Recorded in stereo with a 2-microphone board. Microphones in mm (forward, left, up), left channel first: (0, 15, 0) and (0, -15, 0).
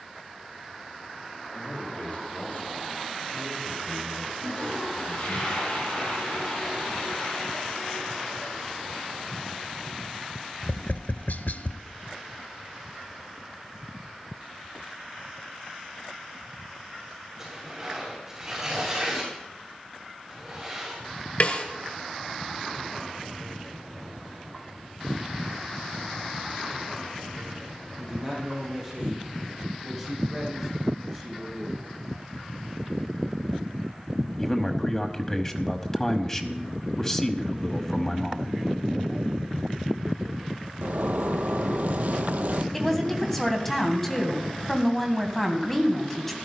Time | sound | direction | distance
1.5 | a man speaking | 75° left (ahead or behind) | 5 m
4.4 | a toilet flushing | 50° left (ahead or behind) | 9.5 m
10.6 | tapping | 75° left (ahead or behind) | 0.6 m
17.4 | tearing paper | 10° right (ahead or behind) | 8 m
21.4 | a snare drum | 50° left (ahead or behind) | 1.8 m
28.0 | a man speaking | centre (ahead or behind) | 8 m
34.4 | a man speaking | 20° left (ahead or behind) | 1.0 m
40.8 | a zipper | 65° right (ahead or behind) | 1.0 m
42.7 | a woman speaking | 10° left (ahead or behind) | 1.9 m